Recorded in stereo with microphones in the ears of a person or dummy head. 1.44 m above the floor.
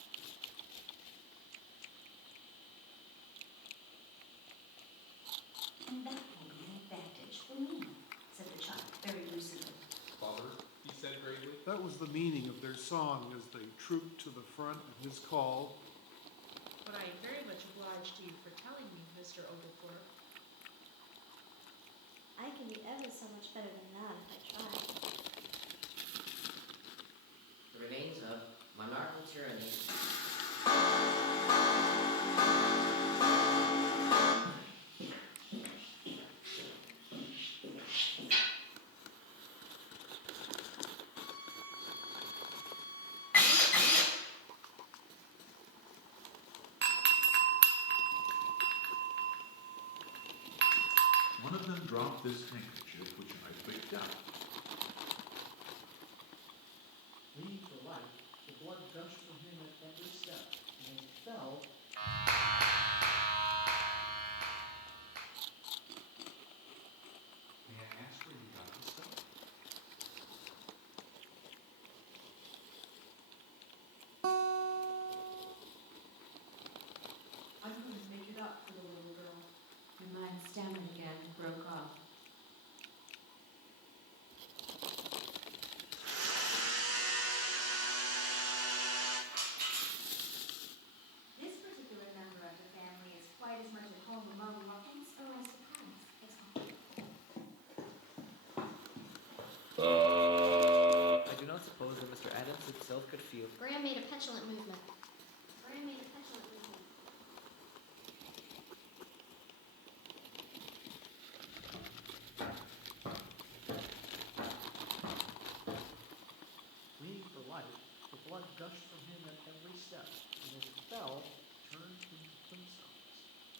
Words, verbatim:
And that will be an advantage for me, said the child very lucidly. Father, he said gravely. That was the meaning of their song as they trooped to the front of his call. But I am very much obliged to you for telling me, Mister Oglethorpe. I can be ever so much better than that if I try. The remains of monarchical tyranny. One of them dropped this handkerchief, which I picked up. Leading for life, the blood gushed from him at every step, and he fell. May I ask where you got this stuff? I couldn't make it up for the little girl. Your mind stammered again and broke off. This particular member of the family is quite as much at home among Ruffins or as the parents. It's all. I do not suppose that Mister Adams himself could feel. Graham made a petulant movement. Graham made a petulant movement. The blood gushed from him at every step, and his fell turned into flintstones.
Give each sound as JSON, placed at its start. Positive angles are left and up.
{"t": 5.9, "sound": "a woman speaking", "side_deg": 5, "distance_m": 3.5}
{"t": 10.2, "sound": "a man speaking", "side_deg": 65, "distance_m": 1.3}
{"t": 11.7, "sound": "a man speaking", "side_deg": 45, "distance_m": 0.5}
{"t": 16.9, "sound": "a woman speaking", "side_deg": -60, "distance_m": 1.2}
{"t": 22.4, "sound": "a woman speaking", "side_deg": -40, "distance_m": 1.1}
{"t": 27.7, "sound": "a man speaking", "side_deg": -65, "distance_m": 1.8}
{"t": 29.9, "sound": "a chime", "side_deg": 25, "distance_m": 1.4}
{"t": 34.5, "sound": "footsteps", "side_deg": -50, "distance_m": 2.0}
{"t": 41.1, "sound": "a violin", "side_deg": -5, "distance_m": 3.0}
{"t": 43.3, "sound": "a drill", "side_deg": 10, "distance_m": 3.0}
{"t": 46.8, "sound": "a doorbell", "side_deg": -50, "distance_m": 0.6}
{"t": 51.4, "sound": "a man speaking", "side_deg": 65, "distance_m": 1.4}
{"t": 57.3, "sound": "a man speaking", "side_deg": -5, "distance_m": 2.0}
{"t": 62.0, "sound": "a clap", "side_deg": -45, "distance_m": 0.9}
{"t": 67.7, "sound": "a man speaking", "side_deg": -15, "distance_m": 3.0}
{"t": 74.2, "sound": "a guitar", "side_deg": -65, "distance_m": 0.5}
{"t": 77.6, "sound": "a woman speaking", "side_deg": -60, "distance_m": 4.5}
{"t": 80.0, "sound": "a woman speaking", "side_deg": -60, "distance_m": 1.4}
{"t": 86.0, "sound": "a blender", "side_deg": -70, "distance_m": 1.1}
{"t": 89.3, "sound": "a rattle", "side_deg": -55, "distance_m": 2.5}
{"t": 91.3, "sound": "a woman speaking", "side_deg": -75, "distance_m": 3.5}
{"t": 94.8, "sound": "a woman speaking", "side_deg": -55, "distance_m": 4.0}
{"t": 96.5, "sound": "running footsteps", "side_deg": 30, "distance_m": 2.0}
{"t": 99.8, "sound": "a scream", "side_deg": -25, "distance_m": 0.8}
{"t": 101.3, "sound": "a man speaking", "side_deg": 50, "distance_m": 0.6}
{"t": 103.6, "sound": "a woman speaking", "side_deg": 25, "distance_m": 1.4}
{"t": 105.6, "sound": "a woman speaking", "side_deg": -25, "distance_m": 2.5}
{"t": 111.5, "sound": "footsteps", "side_deg": -20, "distance_m": 3.5}
{"t": 117.0, "sound": "a man speaking", "side_deg": -15, "distance_m": 1.0}